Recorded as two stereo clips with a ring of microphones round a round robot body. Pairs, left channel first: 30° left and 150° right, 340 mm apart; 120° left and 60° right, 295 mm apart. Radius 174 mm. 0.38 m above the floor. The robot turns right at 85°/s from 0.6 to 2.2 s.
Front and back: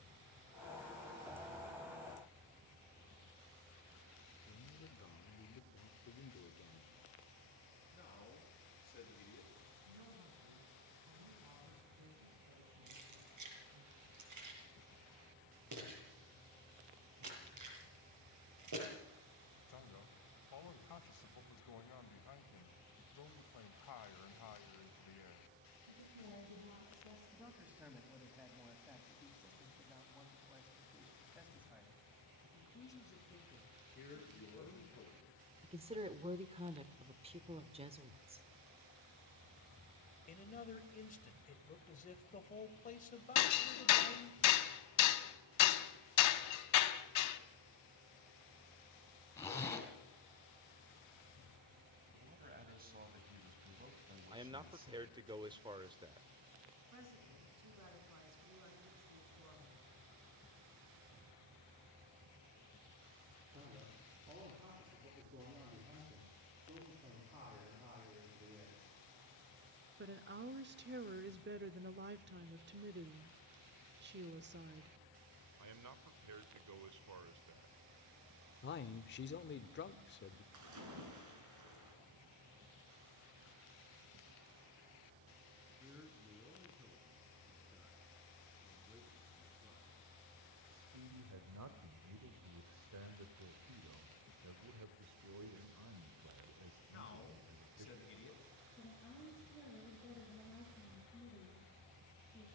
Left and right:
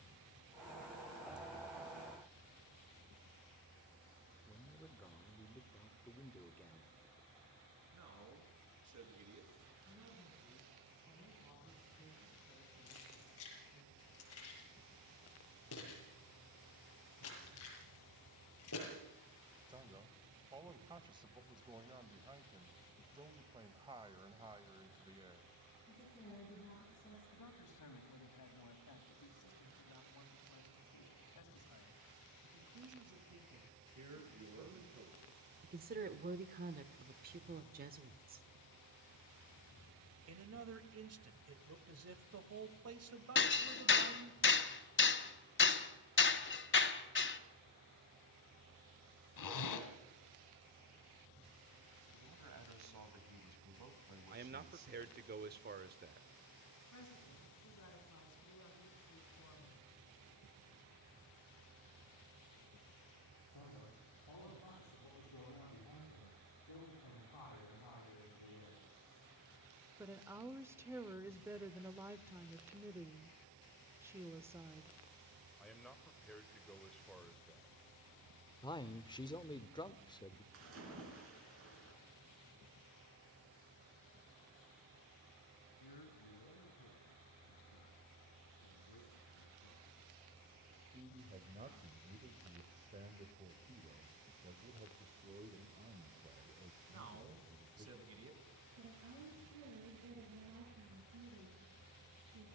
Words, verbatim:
When you were gone, we looked out the window again. No, said the idiot. Daniel, all unconscious of what was going on behind him, he drove the plane higher and higher into the air. The doctor experiment would have had no effect if he'd simply forgotten what precise location to test this time. Conclusions of thinking. Here's your own hope. I consider it worthy conduct of a pupil of Jesuits. In another instant, it looked as if the whole place about would have been... Saw that he was provoked by what I am not prepared said. to go as far as that. Presently, two butterflies flew out of the tree before me. Thunder, all unconscious of what was going on behind him, drove the plane higher and higher into the air. But an hour's terror is better than a lifetime of timidity. Sheila sighed. I am not prepared to go as far as that. Fine, she's only drunk, said he. Speedy had not been able to withstand a torpedo that would have destroyed an ironclad as now, said the idiot. But an hour's terror is better than a lifetime of beauty. She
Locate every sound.
4.5 s a man speaking: 40° left, 1.3 m
7.9 s a man speaking: 35° right, 8 m
9.9 s a man speaking: 140° right, 4.5 m
12.9 s keys jangling: 170° left, 6.5 m
19.7 s a man speaking: 15° left, 2 m
25.8 s a woman speaking: 160° right, 8.5 m
27.3 s a man speaking: 125° left, 3 m
32.4 s a man speaking: 50° right, 4.5 m
34.0 s a man speaking: 35° right, 6 m
35.6 s a woman speaking: 90° right, 1.0 m
40.3 s a man speaking: 35° right, 2 m
43.4 s hammering: 70° left, 1.7 m
49.4 s a zipper: 115° left, 3.5 m
52.1 s a man speaking: 85° right, 3 m
54.3 s a man speaking: 85° right, 1.0 m
56.9 s a woman speaking: 170° left, 4.5 m
63.5 s a man speaking: 150° left, 9 m
70.0 s a woman speaking: 135° right, 0.9 m
75.6 s a man speaking: 155° right, 1.2 m
78.6 s a man speaking: 55° left, 1.1 m
80.5 s a splash: 115° right, 5 m
85.8 s a man speaking: 125° left, 5 m
90.7 s a man speaking: 125° right, 1.4 m
96.9 s a man speaking: 25° right, 4 m
98.8 s a woman speaking: 60° right, 8.5 m